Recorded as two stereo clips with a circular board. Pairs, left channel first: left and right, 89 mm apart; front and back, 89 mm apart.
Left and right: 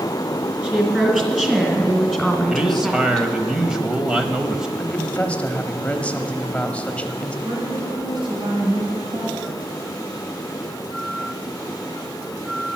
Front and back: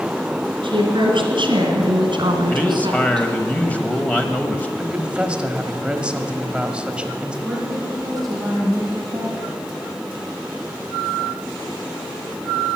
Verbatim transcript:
As we approach the chair, it is higher than usual, I noticed. I confess to having read something about such an incident.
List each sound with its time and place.
0.6 s a woman speaking: 165° right, 3.5 m; by 3.3 s 175° left, 2 m
2.5 s a man speaking: 20° right, 1.0 m
4.8 s a woman speaking: 130° left, 1.0 m
7.5 s a woman speaking: 90° right, 3 m